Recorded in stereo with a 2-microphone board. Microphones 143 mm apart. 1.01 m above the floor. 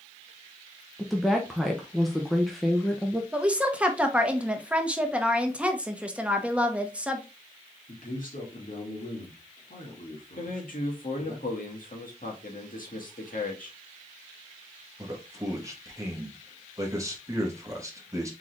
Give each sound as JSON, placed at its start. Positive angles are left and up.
{"t": 1.0, "sound": "a woman speaking", "side_deg": 0, "distance_m": 0.8}
{"t": 3.3, "sound": "a woman speaking", "side_deg": -10, "distance_m": 0.8}
{"t": 7.9, "sound": "a man speaking", "side_deg": 75, "distance_m": 1.9}
{"t": 10.4, "sound": "a man speaking", "side_deg": 75, "distance_m": 1.5}
{"t": 15.0, "sound": "a man speaking", "side_deg": -20, "distance_m": 1.3}